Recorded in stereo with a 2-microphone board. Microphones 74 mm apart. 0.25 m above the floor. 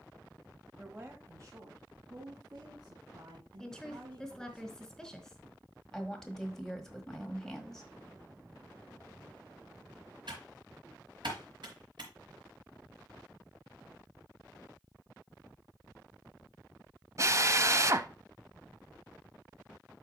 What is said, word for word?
Her work, in short, whole fields of crime. In truth, this letter is suspicious. I want to dig the earth with my own hands.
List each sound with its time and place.
0.8 s a woman speaking: 20° right (ahead or behind), 1.1 m; by 4.6 s 75° right (ahead or behind), 4.5 m
3.6 s a woman speaking: 5° left (ahead or behind), 1.7 m
5.9 s a woman speaking: 5° left (ahead or behind), 1.6 m
10.3 s typing on a keyboard: 70° right (ahead or behind), 3.5 m
17.2 s a drill: 40° right (ahead or behind), 0.5 m